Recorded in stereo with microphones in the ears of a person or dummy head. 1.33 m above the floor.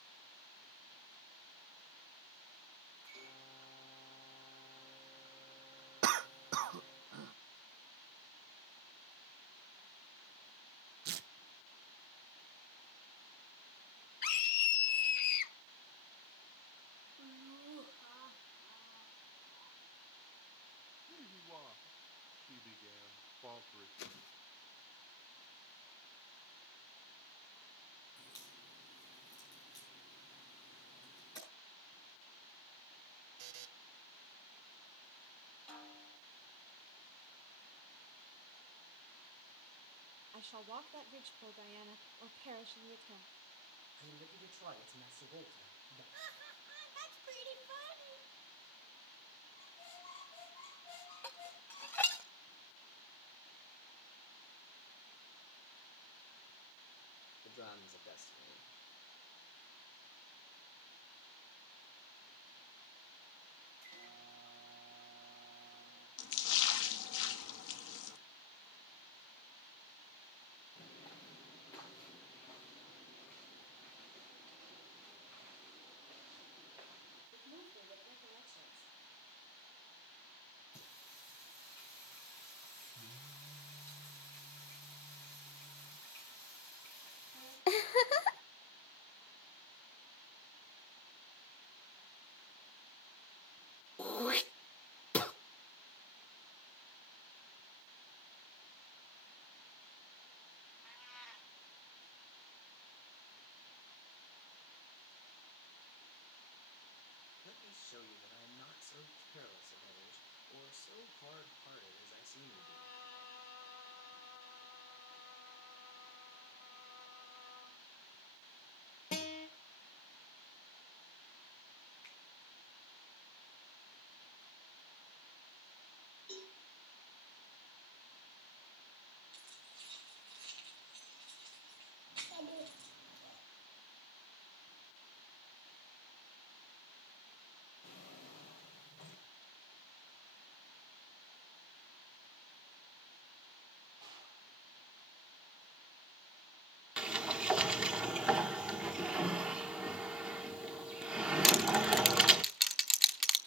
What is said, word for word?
She began, faltering. I shall walk that ridgepole, Diana, or perish in the attempt. I am ready to try it, Master Walter. But... That's pretty funny. The drums of destiny. Let me show you that I am not so careless of others, or so hard-hearted as I seem to be.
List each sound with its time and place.
3.0 s a microwave: 15° right (ahead or behind), 9.5 m
6.0 s a cough: 65° right (ahead or behind), 0.5 m
11.1 s tearing paper: 50° right (ahead or behind), 0.5 m
14.2 s a scream: 40° left (ahead or behind), 1.8 m
17.2 s laughter: 85° right, 2 m
21.1 s a man speaking: 5° left (ahead or behind), 1.9 m
24.0 s a whoosh: 55° left (ahead or behind), 1.0 m
28.2 s a crack: 25° left (ahead or behind), 6 m
33.4 s a buzzer: 60° right (ahead or behind), 0.8 m
35.7 s a snare drum: 10° left (ahead or behind), 7 m
40.3 s a woman speaking: 45° right (ahead or behind), 1.2 m
44.0 s a man speaking: 30° right (ahead or behind), 5 m
46.1 s laughter: 50° right (ahead or behind), 2.5 m
49.6 s a squeak: 30° left (ahead or behind), 1.5 m
51.2 s dishes clattering: 15° left (ahead or behind), 0.5 m
57.4 s a man speaking: 75° left (ahead or behind), 3 m
63.8 s a microwave: 40° right (ahead or behind), 4.5 m
66.2 s a splash: 65° left (ahead or behind), 1.6 m
70.8 s footsteps: 35° left (ahead or behind), 6 m; by 77.2 s centre (ahead or behind), 12 m
77.3 s a woman speaking: 25° right (ahead or behind), 5.5 m
80.7 s singing: 20° left (ahead or behind), 8.5 m
87.7 s a giggle: 30° left (ahead or behind), 0.5 m
94.0 s throat clearing: 5° left (ahead or behind), 0.8 m
100.8 s a cat meowing: 10° left (ahead or behind), 1.7 m
107.4 s a man speaking: 55° left (ahead or behind), 3.5 m
112.4 s a violin: 55° left (ahead or behind), 2.5 m
119.1 s a guitar: 40° left (ahead or behind), 1.5 m
122.0 s a finger snap: 25° left (ahead or behind), 5.5 m
126.3 s a cowbell: 15° left (ahead or behind), 10 m
129.3 s keys jangling: 15° right (ahead or behind), 5 m
132.1 s a child speaking: 65° right (ahead or behind), 4 m
137.8 s a drawer: 50° left (ahead or behind), 3.5 m
144.0 s a gunshot: 15° right (ahead or behind), 6 m
147.0 s a sliding door: 10° right (ahead or behind), 0.9 m
151.4 s crushing: 5° right (ahead or behind), 0.9 m